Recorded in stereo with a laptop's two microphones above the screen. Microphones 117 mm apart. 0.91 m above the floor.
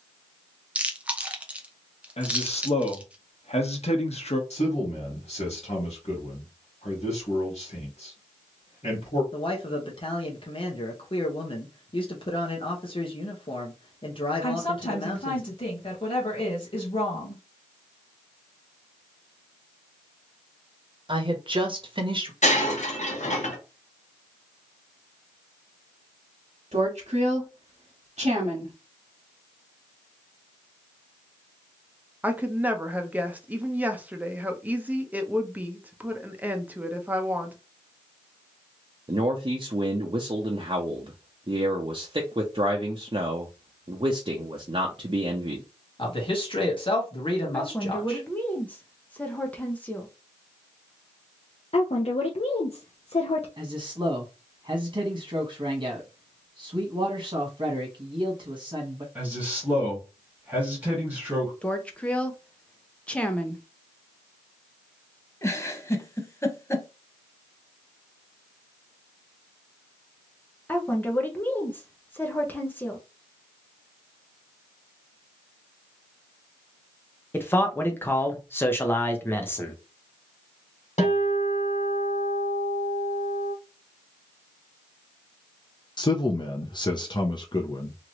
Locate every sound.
0.8 s chewing: 10° right (ahead or behind), 0.5 m
2.2 s a man speaking: 60° left (ahead or behind), 1.0 m
4.5 s a man speaking: 55° left (ahead or behind), 1.7 m
9.3 s a man speaking: 45° left (ahead or behind), 0.7 m
14.4 s a woman speaking: 45° left (ahead or behind), 1.4 m
21.1 s a woman speaking: 45° right (ahead or behind), 1.0 m
22.4 s breaking glass: 90° left, 0.8 m
26.7 s a woman speaking: 65° right (ahead or behind), 1.4 m
32.2 s a woman speaking: 15° right (ahead or behind), 0.7 m
39.1 s a man speaking: 50° right (ahead or behind), 0.7 m
46.0 s a man speaking: 45° left (ahead or behind), 1.4 m
47.5 s a woman speaking: 15° left (ahead or behind), 0.7 m
51.7 s a woman speaking: 55° left (ahead or behind), 0.6 m
53.6 s a man speaking: 45° right (ahead or behind), 1.2 m
59.1 s a man speaking: 10° right (ahead or behind), 1.8 m
61.6 s a woman speaking: 10° left (ahead or behind), 0.5 m
65.4 s a giggle: 25° left (ahead or behind), 0.8 m
70.7 s a woman speaking: 15° left (ahead or behind), 0.8 m
77.3 s a man speaking: 20° left (ahead or behind), 0.6 m
81.0 s a guitar: 70° left (ahead or behind), 1.6 m
86.0 s a man speaking: 40° left (ahead or behind), 0.7 m